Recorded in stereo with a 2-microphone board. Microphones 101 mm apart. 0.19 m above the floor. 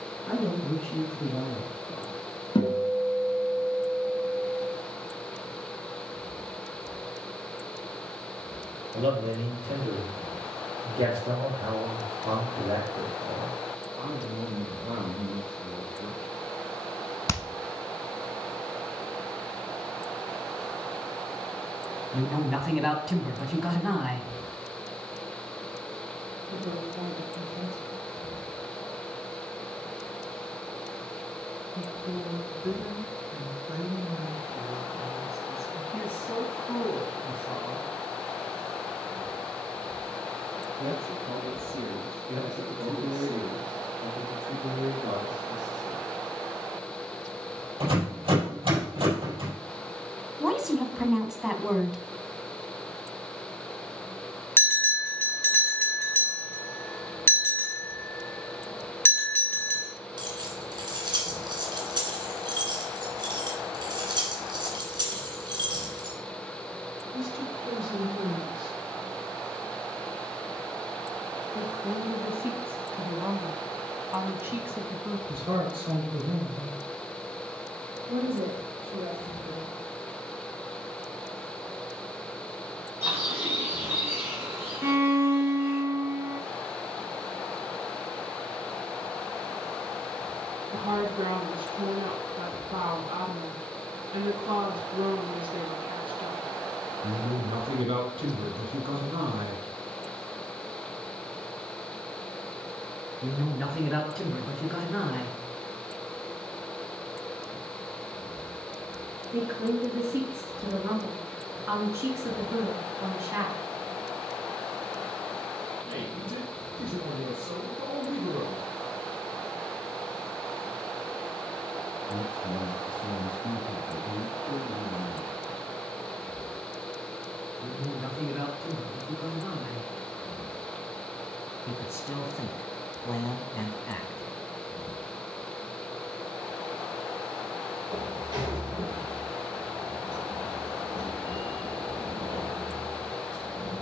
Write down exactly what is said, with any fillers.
I don't wish you to know. मतलब Nintendo gastar uma calma farm collector. I don't know how you You know nothing about timber, but you've got an eye. He's so cool, you saw. That's a public series. That's a public series. Why does he not pronounce that word? His heart sunk within him. What is it? She asked him. The hard ground was torn up by the plow of Adamant, and the clouds groaned as they were cast up. You knew nothing about timber, but you got an eye. You know nothing about timber, but you got an eye. They cling to the seats, to the rumble, on the cheeks of the hood, on the shaft. Hey, is it? Is it on your soul? Oh, leave her alone. You know nothing about timber, but you got an eye. He could still think. Plan and act.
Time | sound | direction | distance
0.3 | a man speaking | 10° left (ahead or behind) | 2.5 m
2.5 | a guitar | 55° left (ahead or behind) | 2 m
8.9 | a man speaking | 75° right (ahead or behind) | 4 m
14.0 | a man speaking | 60° right (ahead or behind) | 3 m
17.3 | hammering | 30° left (ahead or behind) | 0.8 m
22.1 | a man speaking | 5° right (ahead or behind) | 1.4 m
26.5 | a woman speaking | 70° right (ahead or behind) | 4 m
31.8 | a woman speaking | 35° right (ahead or behind) | 2.5 m
35.9 | a man speaking | 20° left (ahead or behind) | 1.6 m
40.8 | a man speaking | 70° right (ahead or behind) | 3.5 m
42.3 | a man speaking | 45° right (ahead or behind) | 3.5 m
47.8 | a rattle | 60° right (ahead or behind) | 5 m
50.4 | a woman speaking | 5° right (ahead or behind) | 1.2 m
54.6 | a bell | 20° left (ahead or behind) | 1.2 m
60.2 | keys jangling | 45° right (ahead or behind) | 1.8 m
67.1 | a woman speaking | 65° right (ahead or behind) | 4.5 m
71.5 | a woman speaking | 20° right (ahead or behind) | 1.0 m
75.3 | a man speaking | 60° right (ahead or behind) | 3.5 m
78.1 | a woman speaking | 65° right (ahead or behind) | 3 m
83.0 | a bird | 25° right (ahead or behind) | 2.5 m
84.8 | a violin | 25° right (ahead or behind) | 0.5 m
90.7 | a woman speaking | 55° right (ahead or behind) | 2 m
97.0 | a man speaking | 60° right (ahead or behind) | 2 m
103.2 | a man speaking | 5° left (ahead or behind) | 3 m
109.3 | a woman speaking | 25° right (ahead or behind) | 3 m
115.9 | a man speaking | 60° right (ahead or behind) | 3 m
122.1 | a man speaking | 50° left (ahead or behind) | 2 m
127.6 | a man speaking | centre (ahead or behind) | 2.5 m
131.7 | a man speaking | 25° left (ahead or behind) | 1.0 m
137.9 | a sliding door | 50° right (ahead or behind) | 3.5 m